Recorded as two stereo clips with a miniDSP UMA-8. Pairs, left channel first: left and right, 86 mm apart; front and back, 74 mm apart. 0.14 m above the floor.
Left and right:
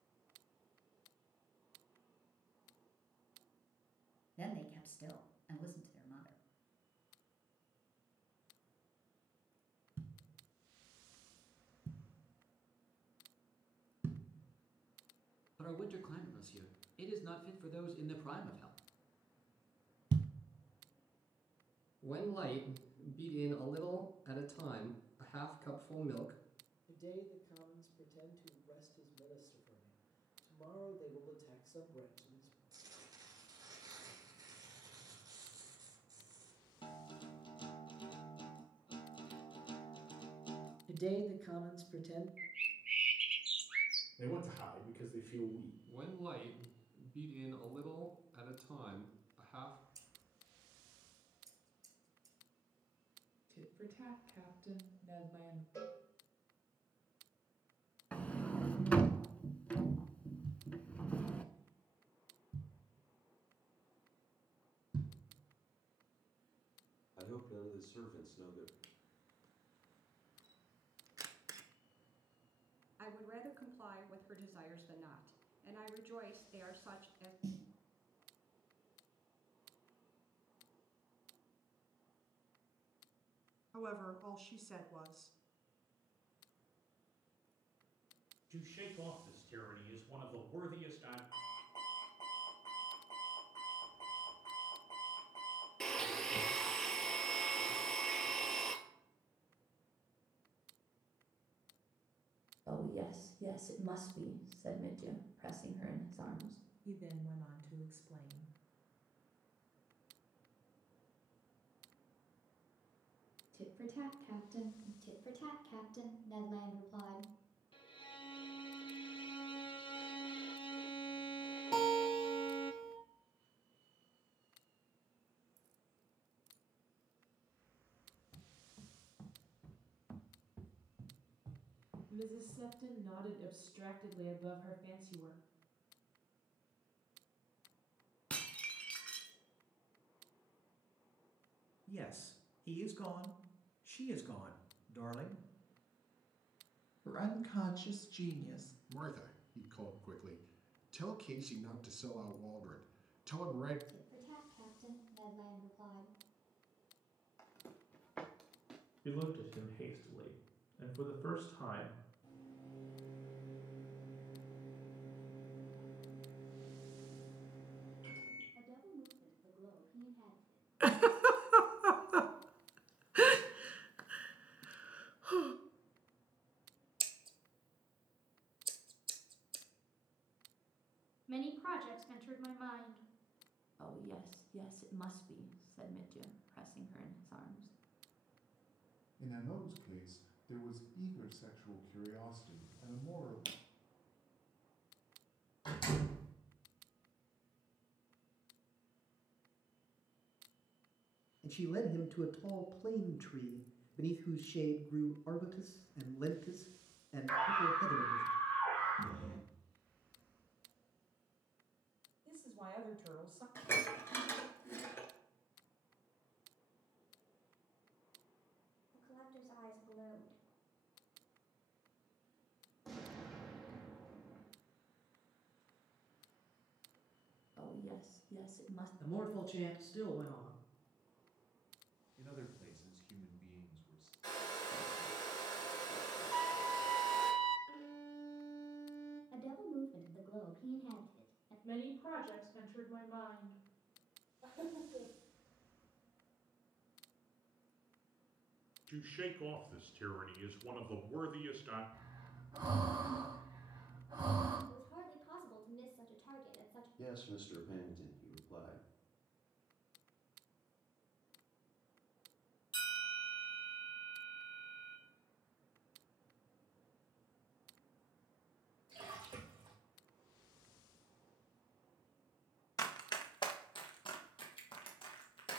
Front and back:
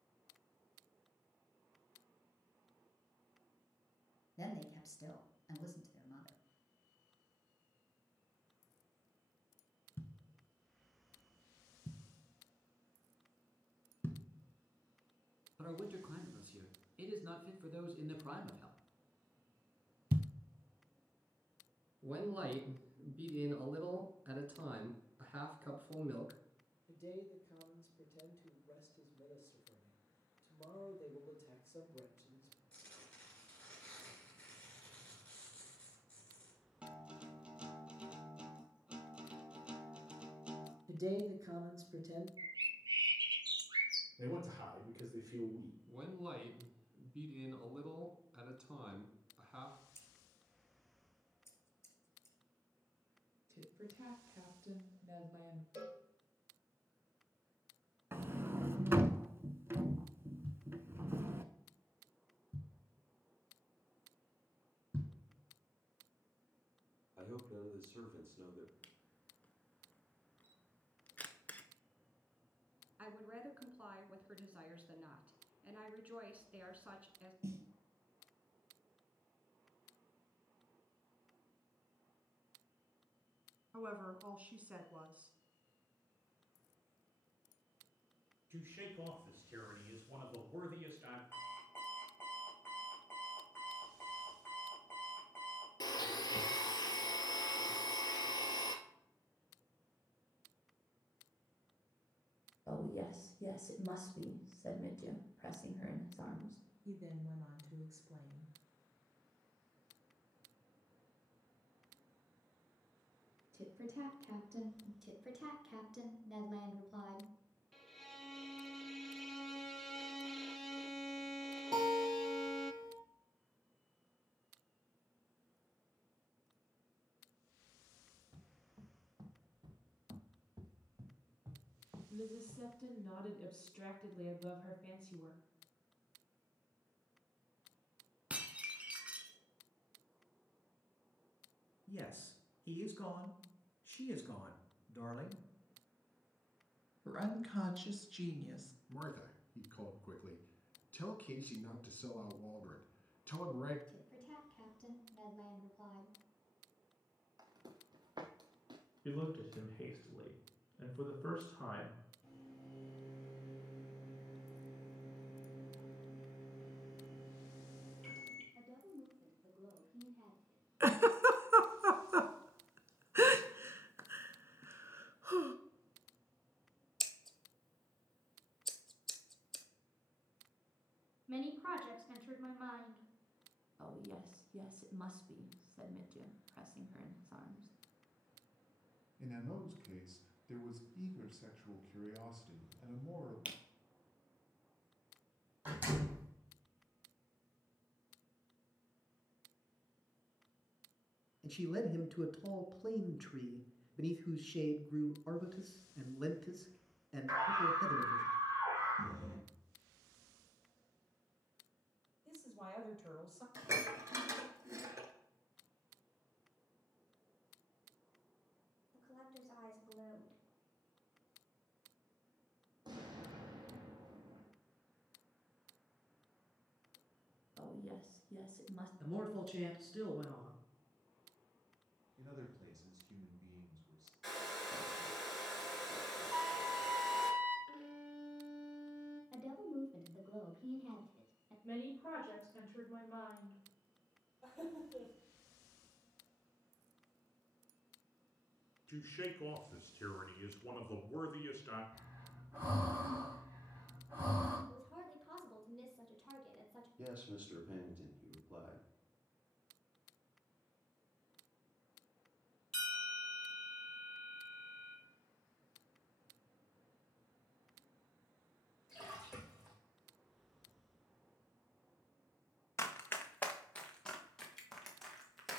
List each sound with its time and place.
4.4 s a woman speaking: 25° left, 2.0 m
10.0 s a thud: 40° right, 0.8 m
15.6 s a man speaking: 150° left, 1.2 m
20.1 s a thud: 120° right, 0.6 m
22.0 s a man speaking: 125° left, 1.8 m
26.9 s a man speaking: 50° left, 2.5 m
32.7 s tearing paper: 70° right, 2.5 m
36.8 s a guitar: 105° left, 0.8 m
40.9 s a man speaking: 175° left, 1.9 m
42.4 s a bird: 170° right, 0.7 m
44.2 s a man speaking: 145° left, 2.5 m
45.9 s a man speaking: 130° right, 1.4 m
50.0 s scissors: 55° right, 2 m
53.5 s a woman speaking: 145° right, 1.9 m
55.8 s a cowbell: 135° left, 2 m
58.1 s a sliding door: 155° left, 0.5 m
60.4 s a thud: 70° right, 3 m
67.2 s a man speaking: 120° left, 3 m
68.8 s a camera shutter: 65° right, 0.6 m
73.0 s a woman speaking: 130° right, 1.4 m
77.4 s a snare drum: 135° right, 0.7 m
83.7 s a woman speaking: 170° left, 1.0 m
88.5 s a man speaking: 130° right, 2.5 m
91.3 s an alarm clock: 60° left, 3.5 m
95.8 s a blender: 10° left, 1.0 m
102.7 s a woman speaking: 55° right, 1.9 m
106.8 s a woman speaking: 150° right, 2 m
113.5 s a woman speaking: 140° right, 2 m
115.0 s a woman speaking: 95° left, 1.9 m
117.7 s a violin: 85° left, 0.5 m
121.7 s a guitar: straight behind, 1.8 m
128.1 s footsteps: 135° left, 2.5 m; by 132.8 s 100° right, 2.5 m
132.1 s a woman speaking: 85° right, 4 m
138.3 s dishes clattering: 140° left, 1.0 m
141.9 s a man speaking: 45° left, 1.5 m
147.1 s a woman speaking: 90° left, 1.5 m
148.9 s a man speaking: 15° right, 1.1 m
153.9 s a woman speaking: 80° right, 3.5 m
157.4 s footsteps: 145° left, 1.3 m; by 159.6 s 150° right, 1.6 m
159.1 s a man speaking: 60° left, 1.6 m
162.2 s a microwave: 80° left, 3 m
168.6 s a woman speaking: 110° right, 3.5 m
170.8 s a giggle: 155° right, 0.5 m
177.0 s scissors: 85° right, 0.7 m
181.3 s a woman speaking: 170° left, 1.3 m
183.8 s a woman speaking: 135° left, 1.3 m
189.2 s a man speaking: 95° left, 2.5 m
193.4 s a camera shutter: 110° right, 1.1 m
195.7 s a door slam: 110° left, 4 m
201.4 s a man speaking: 85° left, 1.3 m
207.3 s a scream: 160° left, 2 m
212.2 s a woman speaking: 95° right, 4.5 m
213.6 s dishes clattering: 145° left, 1.5 m
218.9 s a woman speaking: 85° left, 4.5 m
222.8 s an explosion: straight behind, 2.0 m
227.6 s a woman speaking: 60° left, 1.9 m
229.0 s a man speaking: 90° left, 1.4 m
232.2 s a man speaking: 170° right, 2.0 m
234.2 s a hair dryer: 85° left, 2.5 m
236.3 s a trumpet: 165° left, 1.0 m
237.7 s a violin: 110° left, 1.3 m
239.3 s a woman speaking: 100° left, 3.5 m
241.6 s a woman speaking: 65° left, 3.5 m
244.4 s laughter: 95° right, 4.5 m
248.9 s a man speaking: 25° right, 1.6 m
251.9 s breathing: 120° right, 4.5 m
254.7 s a woman speaking: 85° left, 3.5 m
257.0 s a man speaking: 105° left, 3.5 m
262.7 s a bell: 75° left, 4.5 m
268.9 s a splash: 100° right, 4 m
272.8 s running footsteps: 45° left, 1.2 m; by 275.6 s 90° left, 3 m